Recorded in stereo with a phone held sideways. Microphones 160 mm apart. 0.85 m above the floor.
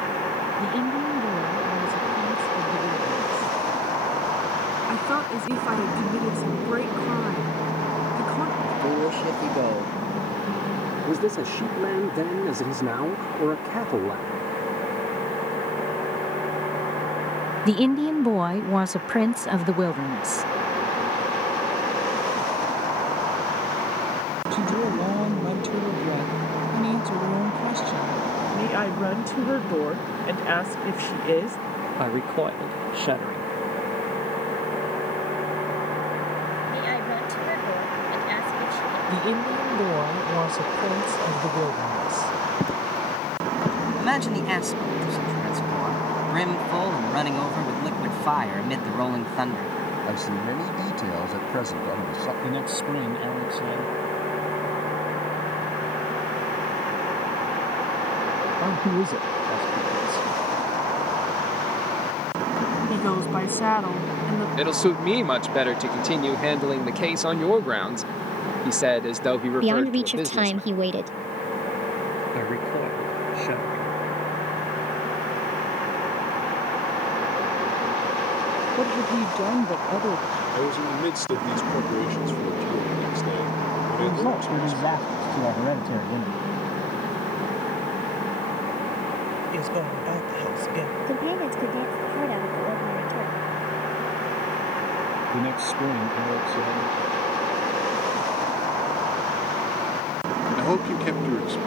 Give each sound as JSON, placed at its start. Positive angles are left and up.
{"t": 0.6, "sound": "a woman speaking", "side_deg": -30}
{"t": 4.9, "sound": "a woman speaking", "side_deg": -15}
{"t": 8.6, "sound": "a man speaking", "side_deg": -60}
{"t": 11.1, "sound": "a man speaking", "side_deg": -15}
{"t": 17.6, "sound": "a woman speaking", "side_deg": -5}
{"t": 24.5, "sound": "a woman speaking", "side_deg": -35}
{"t": 28.5, "sound": "a woman speaking", "side_deg": 15}
{"t": 32.0, "sound": "a man speaking", "side_deg": -30}
{"t": 36.7, "sound": "a woman speaking", "side_deg": 80}
{"t": 39.1, "sound": "a woman speaking", "side_deg": -25}
{"t": 42.6, "sound": "footsteps", "side_deg": 20}
{"t": 44.0, "sound": "a man speaking", "side_deg": 0}
{"t": 50.1, "sound": "a man speaking", "side_deg": 20}
{"t": 52.4, "sound": "a man speaking", "side_deg": -30}
{"t": 58.6, "sound": "a man speaking", "side_deg": -25}
{"t": 62.9, "sound": "a woman speaking", "side_deg": 10}
{"t": 64.6, "sound": "a man speaking", "side_deg": -5}
{"t": 69.6, "sound": "a woman speaking", "side_deg": -40}
{"t": 72.3, "sound": "a man speaking", "side_deg": 75}
{"t": 78.8, "sound": "a woman speaking", "side_deg": 0}
{"t": 80.5, "sound": "a man speaking", "side_deg": 60}
{"t": 84.0, "sound": "a man speaking", "side_deg": 25}
{"t": 89.5, "sound": "a woman speaking", "side_deg": -55}
{"t": 91.0, "sound": "a woman speaking", "side_deg": -15}
{"t": 95.3, "sound": "a man speaking", "side_deg": -40}
{"t": 100.6, "sound": "a man speaking", "side_deg": 0}